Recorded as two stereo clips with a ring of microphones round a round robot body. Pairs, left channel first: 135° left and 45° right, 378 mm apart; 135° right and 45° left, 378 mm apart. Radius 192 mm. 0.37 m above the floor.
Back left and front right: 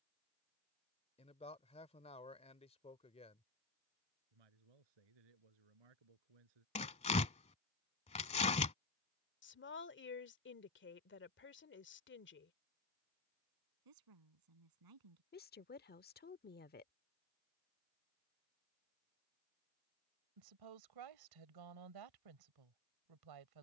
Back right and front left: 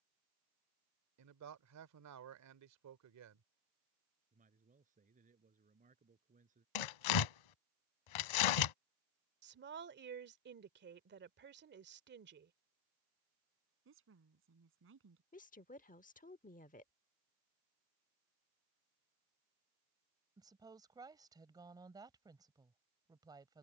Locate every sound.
1.2 s a man speaking: 65° left
4.3 s a man speaking: 25° right
6.8 s tearing paper: 150° right
9.4 s a woman speaking: 90° left
13.8 s a woman speaking: 15° right
15.3 s a woman speaking: 175° left
20.4 s a woman speaking: 35° right